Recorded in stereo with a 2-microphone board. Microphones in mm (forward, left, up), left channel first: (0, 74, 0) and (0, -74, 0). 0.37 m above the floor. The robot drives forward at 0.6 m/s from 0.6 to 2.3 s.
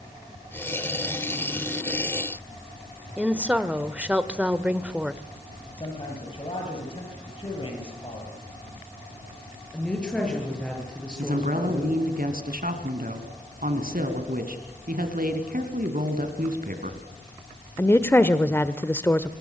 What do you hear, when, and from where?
3.2 s a woman speaking: 10° right (ahead or behind), 1.1 m
5.8 s a man speaking: 35° left (ahead or behind), 7.5 m
9.7 s a woman speaking: 5° left (ahead or behind), 8.5 m
11.2 s a woman speaking: 70° right (ahead or behind), 3 m
17.8 s a woman speaking: 15° left (ahead or behind), 0.9 m